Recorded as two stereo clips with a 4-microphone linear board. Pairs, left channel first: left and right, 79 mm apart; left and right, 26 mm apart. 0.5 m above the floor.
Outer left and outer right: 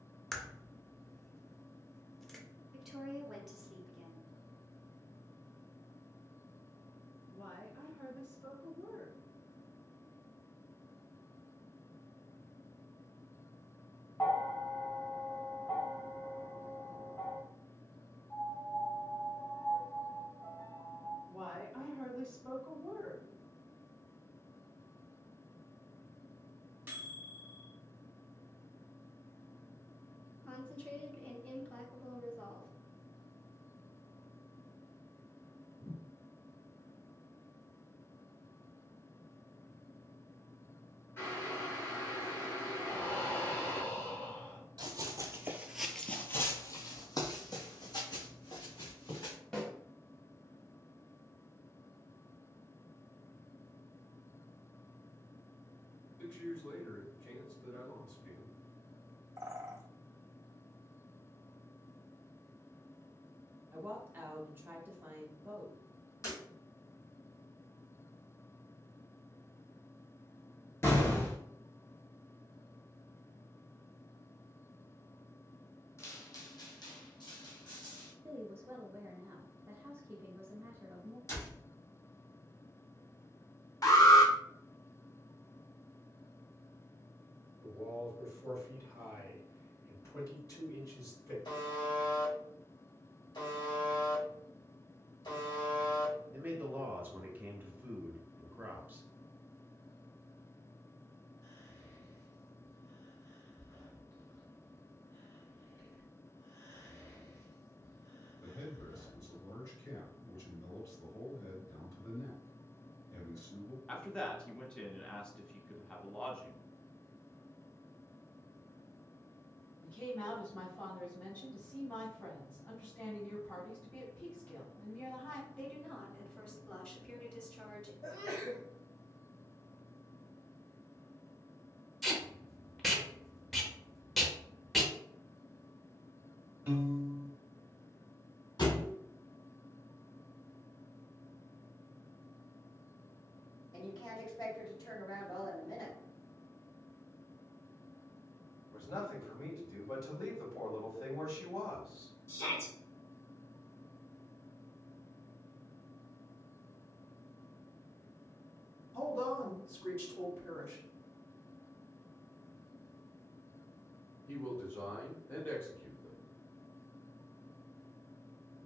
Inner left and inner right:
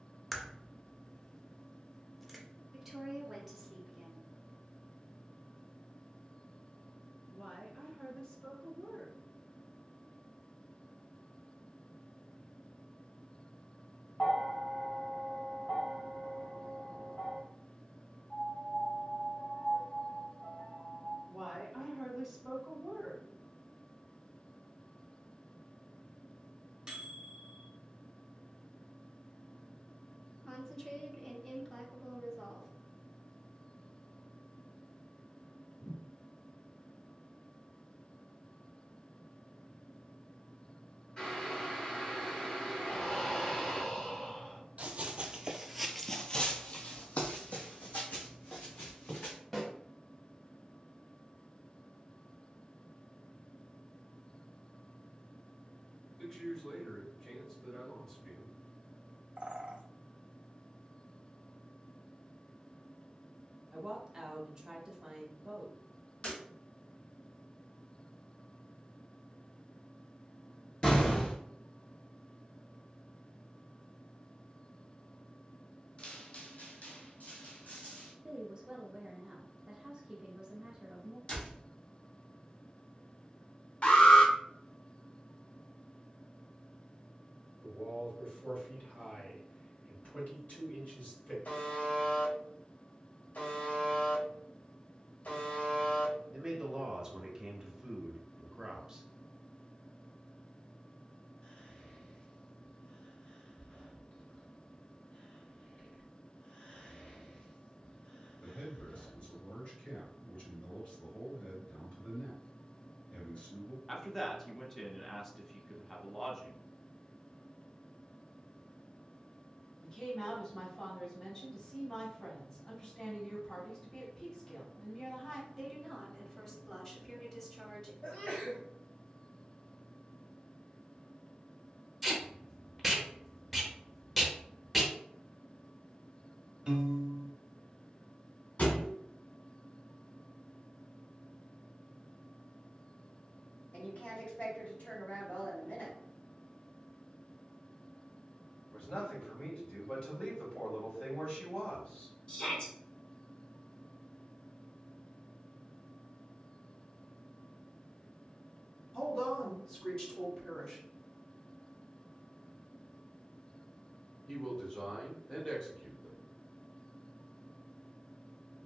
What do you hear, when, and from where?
0.3 s a crack: 5° left (ahead or behind), 0.5 m
2.7 s a woman speaking: 5° right (ahead or behind), 1.0 m
7.3 s a woman speaking: 30° left (ahead or behind), 1.5 m
14.2 s a bell: 20° left (ahead or behind), 1.1 m
18.3 s a piano: 40° left (ahead or behind), 1.2 m
21.3 s a woman speaking: 10° left (ahead or behind), 1.6 m
26.9 s a microwave: 25° right (ahead or behind), 1.0 m
30.4 s a woman speaking: 20° left (ahead or behind), 0.9 m
35.8 s a thud: 65° left (ahead or behind), 1.9 m
41.2 s boiling: 30° left (ahead or behind), 1.1 m
42.8 s breathing: 30° left (ahead or behind), 0.7 m
44.8 s running footsteps: 55° right (ahead or behind), 0.8 m; by 49.4 s 70° left (ahead or behind), 2 m
49.5 s a snare drum: 10° left (ahead or behind), 1.2 m
56.2 s a man speaking: 25° left (ahead or behind), 1.4 m
59.4 s a bird: 40° right (ahead or behind), 0.6 m
63.7 s a woman speaking: 25° right (ahead or behind), 0.8 m
66.2 s breaking glass: 45° left (ahead or behind), 1.8 m
70.8 s an explosion: 35° left (ahead or behind), 1.2 m
76.0 s footsteps: 40° left (ahead or behind), 0.9 m; by 78.1 s 60° left (ahead or behind), 1.7 m
78.2 s a woman speaking: 30° right (ahead or behind), 0.8 m
81.3 s a door slam: 40° left (ahead or behind), 1.1 m
83.8 s an alarm: 50° left (ahead or behind), 0.9 m
87.6 s a man speaking: 55° left (ahead or behind), 2.0 m
91.5 s a buzzer: 75° left (ahead or behind), 0.9 m
96.3 s a man speaking: 20° right (ahead or behind), 0.8 m
101.4 s whispering: 45° left (ahead or behind), 1.6 m
108.4 s a man speaking: 45° left (ahead or behind), 1.9 m
113.9 s a man speaking: 15° left (ahead or behind), 0.7 m
119.8 s a woman speaking: 20° left (ahead or behind), 1.3 m
125.5 s a woman speaking: 15° left (ahead or behind), 0.9 m
128.0 s a sneeze: 65° left (ahead or behind), 2.0 m
132.0 s tape being pulled: centre (ahead or behind), 0.7 m
136.7 s a piano: 25° right (ahead or behind), 1.1 m
138.6 s a thud: 70° left (ahead or behind), 1.4 m
143.7 s a woman speaking: 65° left (ahead or behind), 1.6 m
148.7 s a man speaking: 50° left (ahead or behind), 1.9 m
152.3 s a shout: 35° left (ahead or behind), 1.2 m
158.9 s a woman speaking: 30° left (ahead or behind), 1.5 m
164.3 s a man speaking: 25° left (ahead or behind), 1.1 m